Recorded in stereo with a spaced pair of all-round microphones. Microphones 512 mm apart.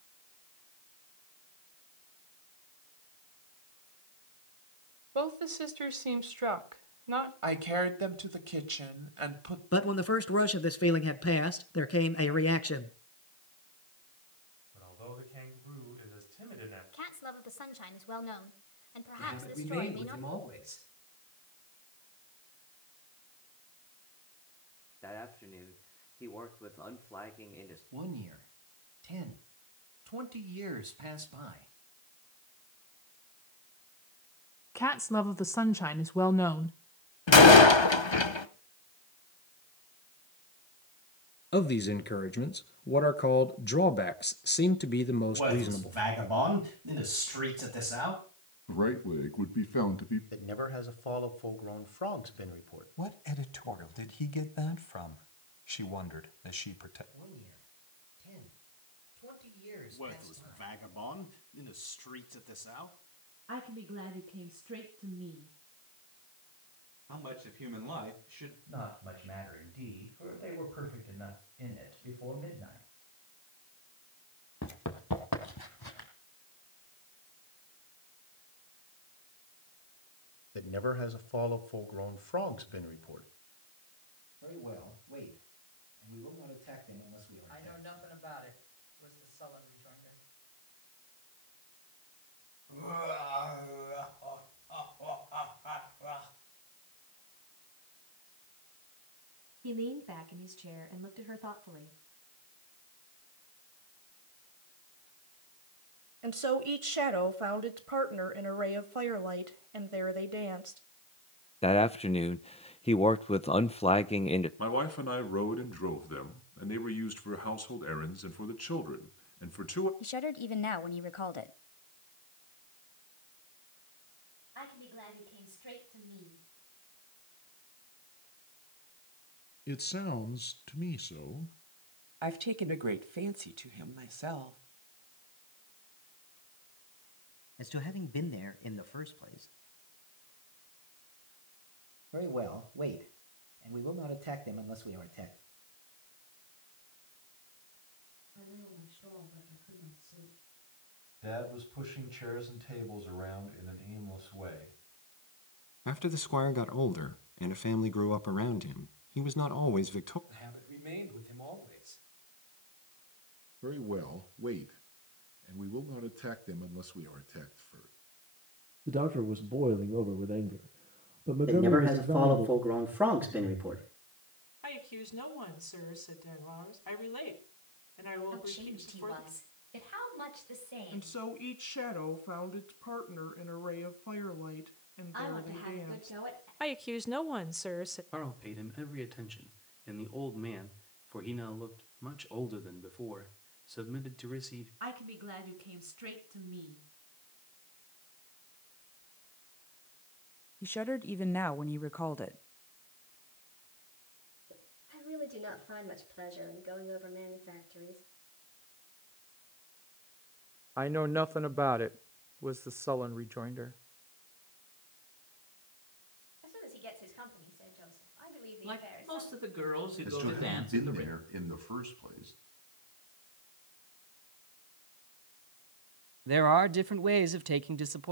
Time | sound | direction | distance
5.2 | a woman speaking | 75° right (ahead or behind) | 1.5 m
7.4 | a woman speaking | 80° right | 2.0 m
9.7 | a man speaking | 25° left (ahead or behind) | 1.4 m
14.7 | a man speaking | 85° right | 6.5 m
16.9 | a woman speaking | 80° left | 1.9 m
19.2 | a man speaking | 35° left (ahead or behind) | 5.5 m
25.0 | a man speaking | 5° left (ahead or behind) | 3.5 m
27.9 | a man speaking | 75° right (ahead or behind) | 2.5 m
34.8 | a woman speaking | 5° left (ahead or behind) | 1.2 m
37.3 | a door slam | 60° left (ahead or behind) | 1.1 m
41.5 | a man speaking | 20° left (ahead or behind) | 1.0 m
45.3 | a man speaking | 60° right (ahead or behind) | 8 m
48.7 | a man speaking | 50° left (ahead or behind) | 2 m
50.3 | a man speaking | 85° left | 1.9 m
53.0 | a man speaking | 65° left (ahead or behind) | 1.4 m
57.1 | a man speaking | 85° right | 7 m
59.9 | a man speaking | 45° left (ahead or behind) | 2.5 m
63.5 | a woman speaking | 25° right (ahead or behind) | 3 m
67.1 | a man speaking | 40° right (ahead or behind) | 3.5 m
68.7 | a man speaking | 85° right | 6 m
74.6 | running footsteps | 30° left (ahead or behind) | 1.7 m
80.5 | a man speaking | 80° left | 2 m
84.4 | a man speaking | 60° right (ahead or behind) | 8 m
87.5 | a woman speaking | 60° right (ahead or behind) | 9 m
92.7 | laughter | 65° right (ahead or behind) | 7.5 m
99.6 | a woman speaking | 45° right (ahead or behind) | 3 m
106.2 | a woman speaking | 80° right | 1.8 m
111.6 | a man speaking | 10° left (ahead or behind) | 0.8 m
114.6 | a man speaking | 30° left (ahead or behind) | 2.5 m
120.0 | a woman speaking | 70° left (ahead or behind) | 0.9 m
124.5 | a woman speaking | 55° right (ahead or behind) | 8 m
129.7 | a man speaking | 20° left (ahead or behind) | 0.9 m
132.2 | a woman speaking | 65° right (ahead or behind) | 1.4 m
137.6 | a man speaking | 45° left (ahead or behind) | 1.3 m
142.1 | a man speaking | 80° right | 1.7 m
148.3 | a woman speaking | 90° right | 9 m
151.2 | a man speaking | 85° right | 7 m
155.8 | a man speaking | 40° left (ahead or behind) | 0.9 m
160.3 | a man speaking | 80° right | 3.5 m
163.6 | a man speaking | 30° right (ahead or behind) | 1.6 m
168.9 | a man speaking | 15° right (ahead or behind) | 1.3 m
171.5 | a man speaking | 5° right (ahead or behind) | 4.5 m
174.6 | a woman speaking | 40° left (ahead or behind) | 4 m
178.3 | a woman speaking | 60° right (ahead or behind) | 6 m
180.9 | a woman speaking | 35° left (ahead or behind) | 2.5 m
185.1 | a woman speaking | 50° right (ahead or behind) | 4.5 m
186.6 | a woman speaking | centre (ahead or behind) | 0.7 m
188.1 | a man speaking | centre (ahead or behind) | 2.5 m
194.8 | a woman speaking | 80° right | 3.5 m
200.6 | a woman speaking | 5° left (ahead or behind) | 0.7 m
204.5 | a woman speaking | 30° right (ahead or behind) | 5.5 m
210.8 | a woman speaking | 5° right (ahead or behind) | 0.6 m
216.4 | a woman speaking | 70° right (ahead or behind) | 5 m
218.6 | a man speaking | 35° right (ahead or behind) | 5.5 m
220.0 | a man speaking | 50° right (ahead or behind) | 3 m
226.3 | a man speaking | 50° right (ahead or behind) | 0.5 m